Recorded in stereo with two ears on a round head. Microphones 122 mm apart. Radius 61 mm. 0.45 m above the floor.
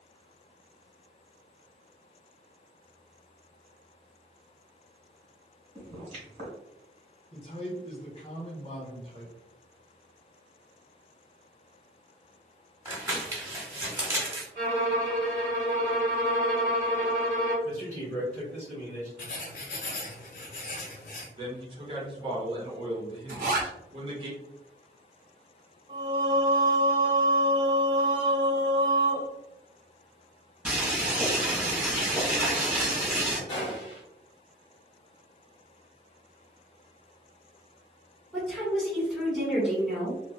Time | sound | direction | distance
5.8 | a pop | 50° right (ahead or behind) | 1.9 m
7.3 | a man speaking | 40° left (ahead or behind) | 1.4 m
12.8 | crumpling | 20° right (ahead or behind) | 1.0 m
14.6 | a violin | 60° right (ahead or behind) | 2.0 m
17.6 | a man speaking | 5° left (ahead or behind) | 1.5 m
19.2 | writing | 65° left (ahead or behind) | 0.9 m
21.4 | a man speaking | 40° right (ahead or behind) | 0.9 m
23.3 | a zipper | 70° right (ahead or behind) | 0.9 m
25.9 | singing | 35° right (ahead or behind) | 1.3 m
30.6 | boiling | 10° right (ahead or behind) | 1.7 m
33.5 | a gunshot | 35° left (ahead or behind) | 0.9 m
38.3 | a woman speaking | centre (ahead or behind) | 1.6 m